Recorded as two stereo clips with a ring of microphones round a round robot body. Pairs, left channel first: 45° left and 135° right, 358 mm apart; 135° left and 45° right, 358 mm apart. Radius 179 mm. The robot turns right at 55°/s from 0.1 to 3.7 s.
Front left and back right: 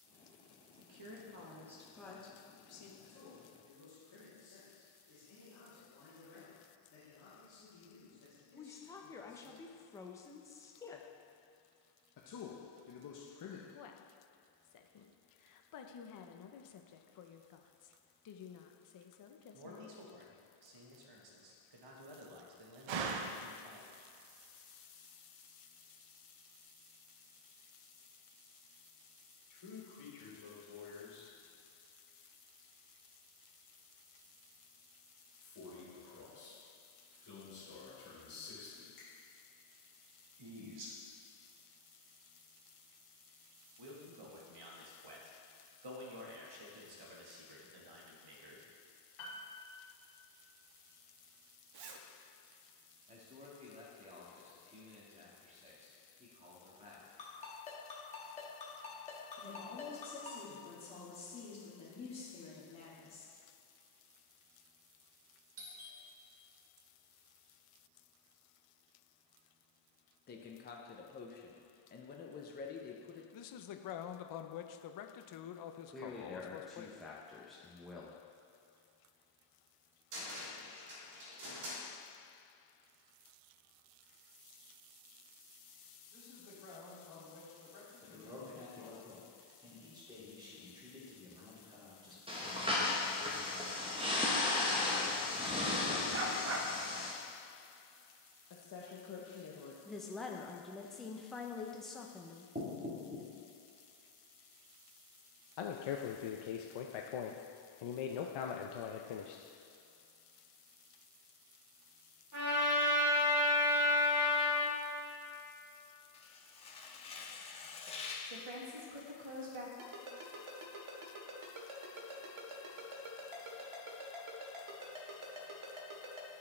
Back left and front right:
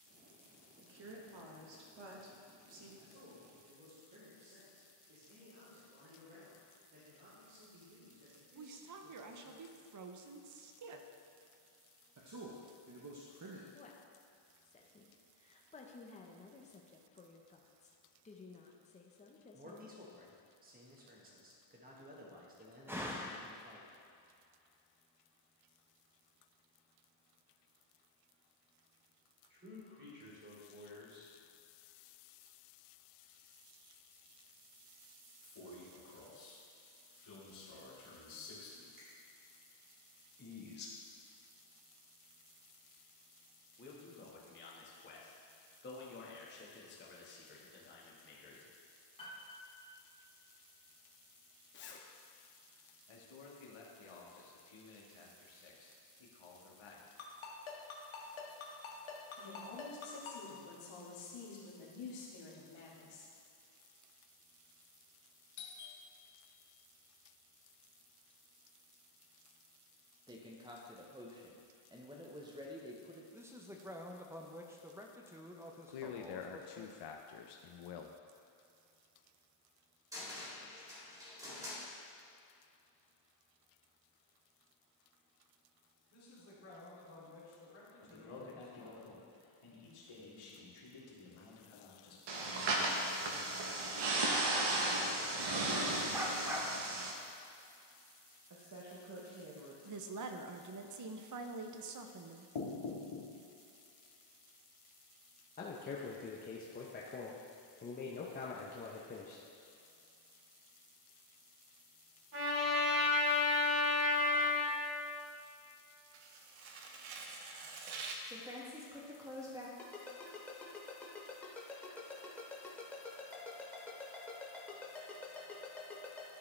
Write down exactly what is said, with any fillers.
Curate paused, but proceeded. The most primitive sentence is any object lying around that can obviously be used as a... We stop here, I shall be frozen stiff. A tool in the most primitive. Well, said he. But you had another subject for your thoughts. Did you not say so just now? More peaceful work, seeing Miss Ernst's, could not do otherwise than lend her. True creatures, those warriors. Forty across. Film star turns sixty. Ease. Will you go with me on this quest? Go in your airship to discover the secret of the diamond makers. As Dorothy left the office a few minutes after six, he called her back. He almost succeeded when Saul was seized with a new spirit of madness. They concocted a potion, and when it was ready, they put it... This is the ground upon which the rectitude of his... Clearly there are two factors in will. This is the ground upon which the rectitude... The broken after all, and each day she entreated to be a kind of God to... A special coach he had ordered. This latter argument seemed finally to soften them. I went carefully through the case point by point, and he made no comment until I had finished. Sir Francis put the clothes back.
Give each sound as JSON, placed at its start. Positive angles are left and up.
{"t": 0.8, "sound": "a woman speaking", "azimuth_deg": -110, "distance_m": 1.3}
{"t": 3.0, "sound": "a man speaking", "azimuth_deg": -40, "distance_m": 2.5}
{"t": 8.6, "sound": "a woman speaking", "azimuth_deg": -35, "distance_m": 0.6}
{"t": 12.2, "sound": "a man speaking", "azimuth_deg": 0, "distance_m": 0.8}
{"t": 13.8, "sound": "a woman speaking", "azimuth_deg": 65, "distance_m": 0.7}
{"t": 19.5, "sound": "a man speaking", "azimuth_deg": -110, "distance_m": 1.2}
{"t": 22.9, "sound": "a door slam", "azimuth_deg": -130, "distance_m": 0.5}
{"t": 29.5, "sound": "a man speaking", "azimuth_deg": 20, "distance_m": 2.5}
{"t": 35.4, "sound": "a man speaking", "azimuth_deg": 95, "distance_m": 2.5}
{"t": 39.0, "sound": "a finger snap", "azimuth_deg": -10, "distance_m": 2.5}
{"t": 40.4, "sound": "a man speaking", "azimuth_deg": -165, "distance_m": 1.5}
{"t": 43.8, "sound": "a man speaking", "azimuth_deg": -160, "distance_m": 1.4}
{"t": 49.2, "sound": "a piano", "azimuth_deg": 60, "distance_m": 1.7}
{"t": 51.7, "sound": "a zipper", "azimuth_deg": -165, "distance_m": 0.7}
{"t": 53.1, "sound": "a man speaking", "azimuth_deg": 150, "distance_m": 1.5}
{"t": 57.2, "sound": "a ringtone", "azimuth_deg": 120, "distance_m": 1.3}
{"t": 59.4, "sound": "a woman speaking", "azimuth_deg": 120, "distance_m": 2.0}
{"t": 65.6, "sound": "a doorbell", "azimuth_deg": 175, "distance_m": 1.0}
{"t": 70.3, "sound": "a man speaking", "azimuth_deg": 20, "distance_m": 0.7}
{"t": 73.3, "sound": "a man speaking", "azimuth_deg": 35, "distance_m": 0.6}
{"t": 75.9, "sound": "a man speaking", "azimuth_deg": 135, "distance_m": 0.5}
{"t": 80.1, "sound": "a cupboard door", "azimuth_deg": -125, "distance_m": 1.8}
{"t": 86.1, "sound": "a man speaking", "azimuth_deg": 80, "distance_m": 2.5}
{"t": 88.0, "sound": "a man speaking", "azimuth_deg": 145, "distance_m": 2.0}
{"t": 92.3, "sound": "breathing", "azimuth_deg": -60, "distance_m": 0.9}
{"t": 96.1, "sound": "a dog barking", "azimuth_deg": -125, "distance_m": 0.6}
{"t": 98.5, "sound": "a woman speaking", "azimuth_deg": 0, "distance_m": 0.9}
{"t": 99.8, "sound": "a woman speaking", "azimuth_deg": -45, "distance_m": 0.5}
{"t": 102.5, "sound": "knocking", "azimuth_deg": 155, "distance_m": 1.2}
{"t": 105.6, "sound": "a man speaking", "azimuth_deg": 65, "distance_m": 0.6}
{"t": 112.3, "sound": "a trumpet", "azimuth_deg": -85, "distance_m": 1.7}
{"t": 116.1, "sound": "tearing paper", "azimuth_deg": -30, "distance_m": 0.7}
{"t": 118.2, "sound": "a woman speaking", "azimuth_deg": -125, "distance_m": 1.6}
{"t": 119.8, "sound": "a ringtone", "azimuth_deg": -140, "distance_m": 1.2}